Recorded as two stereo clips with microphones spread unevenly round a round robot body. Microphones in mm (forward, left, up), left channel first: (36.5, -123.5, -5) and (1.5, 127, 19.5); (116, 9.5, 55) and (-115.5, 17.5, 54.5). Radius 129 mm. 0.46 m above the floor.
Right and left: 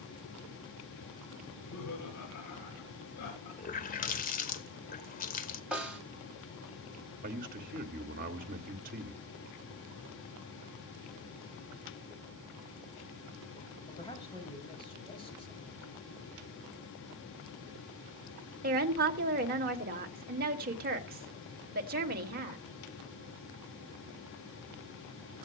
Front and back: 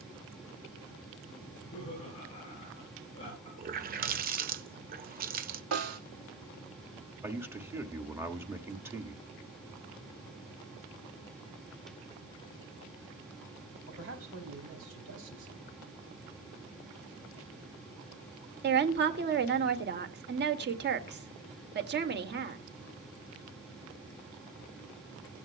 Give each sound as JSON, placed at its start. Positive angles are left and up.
{"t": 1.5, "sound": "laughter", "azimuth_deg": -65, "distance_m": 8.5}
{"t": 3.6, "sound": "a running tap", "azimuth_deg": -135, "distance_m": 1.0}
{"t": 5.7, "sound": "a snare drum", "azimuth_deg": -175, "distance_m": 2.5}
{"t": 7.2, "sound": "a man speaking", "azimuth_deg": 110, "distance_m": 1.4}
{"t": 13.9, "sound": "a man speaking", "azimuth_deg": -150, "distance_m": 5.0}
{"t": 18.6, "sound": "a woman speaking", "azimuth_deg": 150, "distance_m": 1.7}